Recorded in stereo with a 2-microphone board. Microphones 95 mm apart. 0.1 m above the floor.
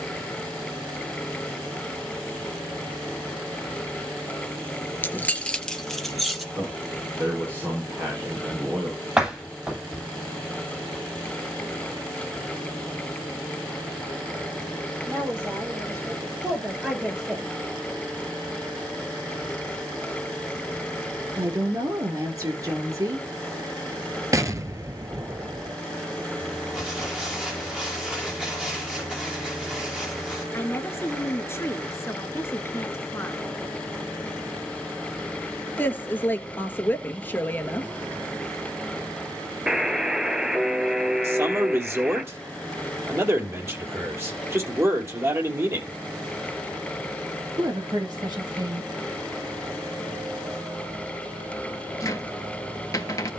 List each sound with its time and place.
5.0 s keys jangling: 20° left (ahead or behind), 1.0 m; by 6.5 s 5° right (ahead or behind), 1.8 m
6.6 s a man speaking: 25° right (ahead or behind), 6 m
9.2 s a door slam: 10° right (ahead or behind), 8.5 m
15.1 s a woman speaking: 40° right (ahead or behind), 7 m
16.4 s a woman speaking: 10° right (ahead or behind), 8 m
21.4 s a woman speaking: 40° right (ahead or behind), 2 m
24.3 s an explosion: 35° right (ahead or behind), 0.9 m
26.4 s crumpling: 10° right (ahead or behind), 5.5 m
30.5 s a woman speaking: 30° left (ahead or behind), 1.1 m
35.8 s a woman speaking: 20° left (ahead or behind), 1.8 m
39.7 s a buzzer: 5° right (ahead or behind), 0.9 m
41.2 s a man speaking: 30° right (ahead or behind), 3.5 m
47.6 s a woman speaking: 50° right (ahead or behind), 1.9 m
52.0 s a cupboard door: 40° left (ahead or behind), 1.7 m